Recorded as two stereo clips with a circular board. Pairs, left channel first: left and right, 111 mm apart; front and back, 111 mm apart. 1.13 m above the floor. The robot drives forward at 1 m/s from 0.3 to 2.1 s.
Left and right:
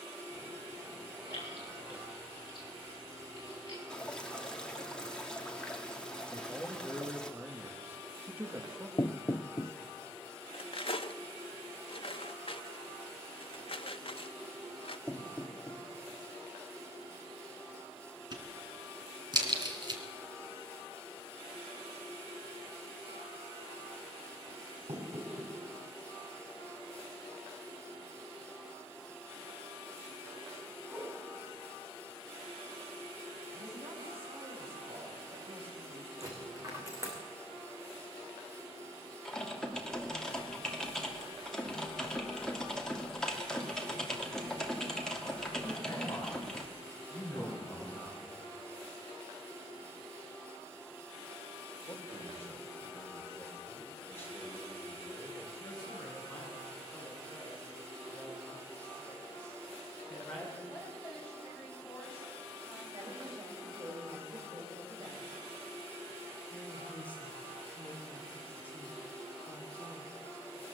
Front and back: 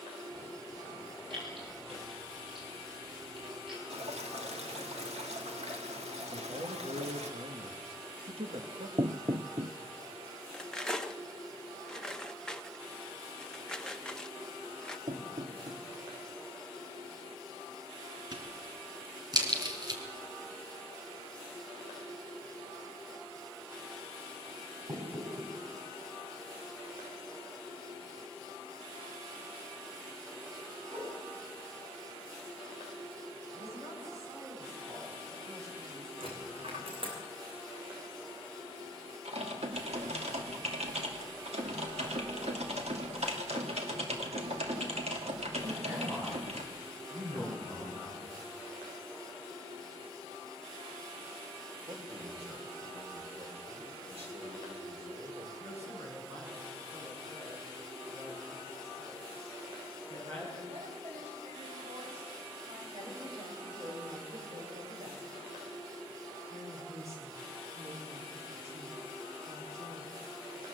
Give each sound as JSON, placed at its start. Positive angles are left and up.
{"t": 1.3, "sound": "keys jangling", "azimuth_deg": 135, "distance_m": 8.5}
{"t": 3.9, "sound": "dripping", "azimuth_deg": 170, "distance_m": 2.0}
{"t": 6.3, "sound": "a man speaking", "azimuth_deg": -165, "distance_m": 1.4}
{"t": 9.0, "sound": "knocking", "azimuth_deg": 140, "distance_m": 0.6}
{"t": 10.5, "sound": "cutlery clinking", "azimuth_deg": 80, "distance_m": 0.7}
{"t": 15.1, "sound": "knocking", "azimuth_deg": 165, "distance_m": 1.8}
{"t": 18.3, "sound": "a crack", "azimuth_deg": -135, "distance_m": 3.0}
{"t": 24.9, "sound": "knocking", "azimuth_deg": -120, "distance_m": 6.0}
{"t": 30.9, "sound": "a whoosh", "azimuth_deg": -165, "distance_m": 7.0}
{"t": 33.5, "sound": "a woman speaking", "azimuth_deg": -120, "distance_m": 8.0}
{"t": 36.2, "sound": "a dropped coin", "azimuth_deg": -150, "distance_m": 5.0}
{"t": 39.2, "sound": "typing on a keyboard", "azimuth_deg": 175, "distance_m": 3.0}
{"t": 45.6, "sound": "a man speaking", "azimuth_deg": 165, "distance_m": 8.5}
{"t": 51.9, "sound": "a man speaking", "azimuth_deg": 155, "distance_m": 4.5}
{"t": 55.6, "sound": "a man speaking", "azimuth_deg": 170, "distance_m": 8.0}
{"t": 60.7, "sound": "a woman speaking", "azimuth_deg": 165, "distance_m": 8.0}
{"t": 62.9, "sound": "a woman speaking", "azimuth_deg": -140, "distance_m": 7.0}
{"t": 66.5, "sound": "a woman speaking", "azimuth_deg": 165, "distance_m": 3.5}